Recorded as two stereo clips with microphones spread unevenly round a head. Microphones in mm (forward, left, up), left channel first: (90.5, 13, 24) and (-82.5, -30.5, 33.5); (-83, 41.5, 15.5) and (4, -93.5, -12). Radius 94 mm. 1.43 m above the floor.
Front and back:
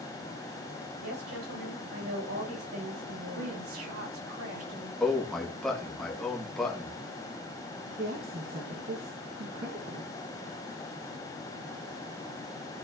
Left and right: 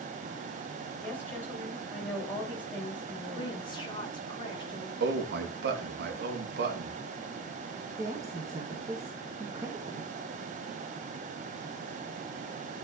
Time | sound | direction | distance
1.0 | a woman speaking | 160° right | 7.5 m
3.4 | a woman speaking | 175° right | 3.5 m
5.0 | a man speaking | 75° right | 2 m
8.0 | a woman speaking | 130° right | 2.5 m